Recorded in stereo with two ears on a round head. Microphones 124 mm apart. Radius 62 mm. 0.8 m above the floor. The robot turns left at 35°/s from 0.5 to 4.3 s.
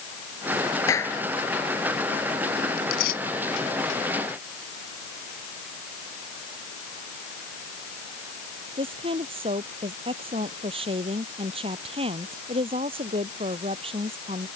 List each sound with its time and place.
0.9 s a clap: 25° left (ahead or behind); by 1.2 s 10° left (ahead or behind)
2.8 s tearing paper: 85° left; by 3.2 s 70° left (ahead or behind)
8.8 s a woman speaking: 45° right (ahead or behind)